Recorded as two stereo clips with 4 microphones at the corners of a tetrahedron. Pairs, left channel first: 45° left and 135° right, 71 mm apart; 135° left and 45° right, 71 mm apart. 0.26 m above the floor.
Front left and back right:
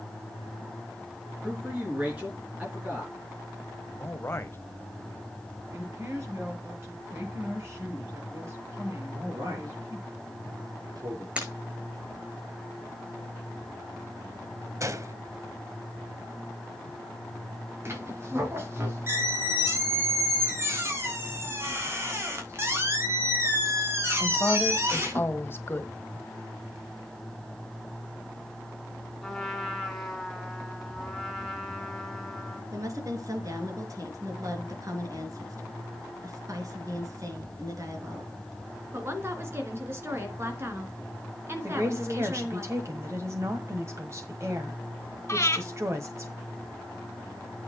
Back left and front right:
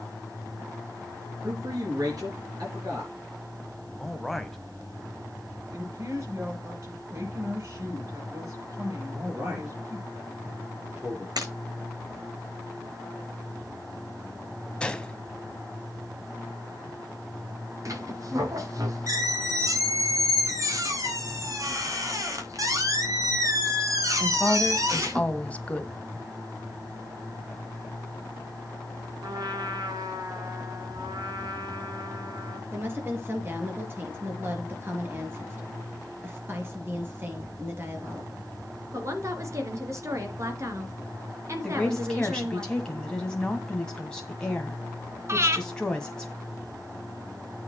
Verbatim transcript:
Good for you, Rachel. I forgot. All right. It appears Melba has taken our shoe and is coming. All right. Hold it. And Father is always good. There must have been some damnable taint in the blood of the common ancestor, a spice of the insane and the diabolical. But one thought was given to the story of Black Donald. And the greatest care should be taken that it has not been exposed to the air, which destroys its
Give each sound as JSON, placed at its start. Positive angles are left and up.
{"t": 1.4, "sound": "a man speaking", "azimuth_deg": -70, "distance_m": 4.5}
{"t": 3.9, "sound": "a man speaking", "azimuth_deg": 50, "distance_m": 1.4}
{"t": 5.7, "sound": "a woman speaking", "azimuth_deg": -85, "distance_m": 6.5}
{"t": 9.1, "sound": "a man speaking", "azimuth_deg": -100, "distance_m": 4.5}
{"t": 11.4, "sound": "breaking glass", "azimuth_deg": -65, "distance_m": 7.0}
{"t": 14.8, "sound": "a gunshot", "azimuth_deg": -155, "distance_m": 0.9}
{"t": 17.9, "sound": "a squeak", "azimuth_deg": -80, "distance_m": 3.0}
{"t": 24.2, "sound": "a woman speaking", "azimuth_deg": 80, "distance_m": 1.3}
{"t": 29.2, "sound": "a trumpet", "azimuth_deg": -40, "distance_m": 3.0}
{"t": 32.7, "sound": "a woman speaking", "azimuth_deg": -100, "distance_m": 3.5}
{"t": 38.9, "sound": "a woman speaking", "azimuth_deg": -85, "distance_m": 3.0}
{"t": 41.6, "sound": "a woman speaking", "azimuth_deg": -150, "distance_m": 1.7}
{"t": 45.3, "sound": "breathing", "azimuth_deg": 0, "distance_m": 1.5}